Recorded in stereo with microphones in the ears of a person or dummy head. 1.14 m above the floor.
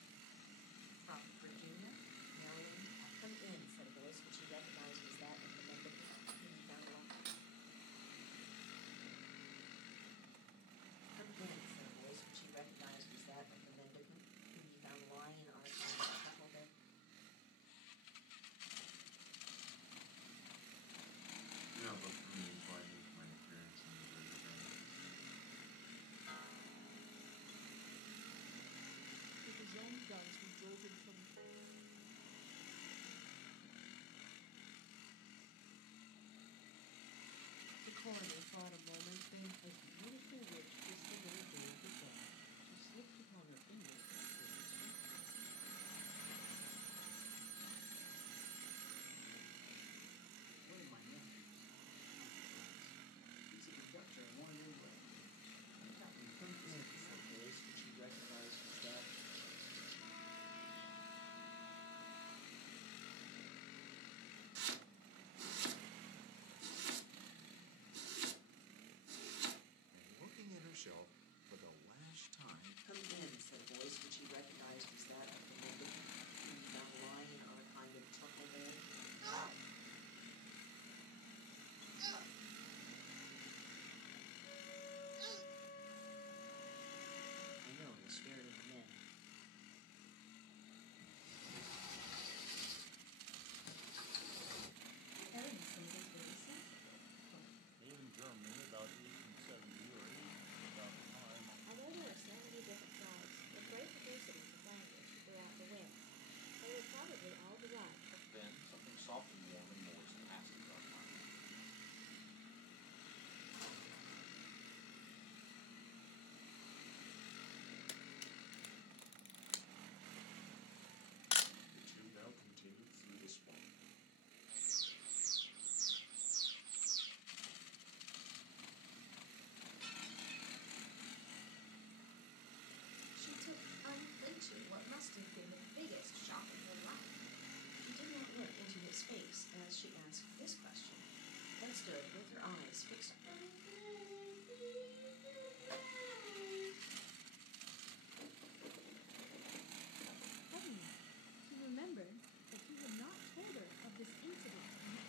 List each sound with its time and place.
1.1 s a woman speaking: 75° left (ahead or behind), 1.6 m
3.2 s a woman speaking: 80° left, 3 m
6.0 s cutlery clinking: 55° right (ahead or behind), 0.6 m
11.1 s a woman speaking: 70° left (ahead or behind), 4 m
15.7 s a splash: 40° right (ahead or behind), 2.0 m
21.8 s a man speaking: 10° left (ahead or behind), 4.5 m
26.3 s a guitar: 60° left (ahead or behind), 3 m
29.4 s a woman speaking: 40° right (ahead or behind), 0.9 m
31.4 s a piano: 65° right (ahead or behind), 1.3 m
37.9 s a woman speaking: 65° left (ahead or behind), 1.0 m
39.6 s a woman speaking: 40° left (ahead or behind), 1.0 m
43.9 s a phone ringing: 55° right (ahead or behind), 1.5 m
50.6 s a man speaking: 60° left (ahead or behind), 2.5 m
56.4 s a woman speaking: 15° left (ahead or behind), 1.3 m
58.1 s a running tap: 15° right (ahead or behind), 3 m
60.0 s a trumpet: 90° left, 3.5 m
64.5 s chopping: 60° right (ahead or behind), 2 m
69.9 s a man speaking: 75° right (ahead or behind), 0.9 m
72.8 s a woman speaking: 75° left (ahead or behind), 3 m
79.2 s a shout: 25° right (ahead or behind), 0.7 m
84.4 s a flute: 60° left (ahead or behind), 3.5 m
87.6 s a man speaking: 5° right (ahead or behind), 1.7 m
91.0 s a sliding door: 55° left (ahead or behind), 3.5 m
93.7 s a thud: 60° left (ahead or behind), 0.8 m
95.2 s a woman speaking: 70° left (ahead or behind), 4 m
97.8 s a man speaking: 30° right (ahead or behind), 0.8 m
101.7 s a woman speaking: 35° right (ahead or behind), 0.7 m
108.3 s a man speaking: 10° left (ahead or behind), 3 m
113.5 s an explosion: 70° left (ahead or behind), 2 m
117.9 s a camera shutter: 30° left (ahead or behind), 0.5 m
121.7 s a man speaking: 85° left, 2.5 m
124.5 s an alarm: 25° right (ahead or behind), 1.2 m
129.8 s dishes clattering: centre (ahead or behind), 0.8 m
133.2 s a woman speaking: 60° right (ahead or behind), 1.4 m
137.8 s a woman speaking: 70° left (ahead or behind), 3 m
143.2 s singing: 5° left (ahead or behind), 3 m
145.7 s a microwave: 10° right (ahead or behind), 1.2 m
148.2 s writing: 45° left (ahead or behind), 1.9 m
150.5 s a woman speaking: 60° left (ahead or behind), 0.6 m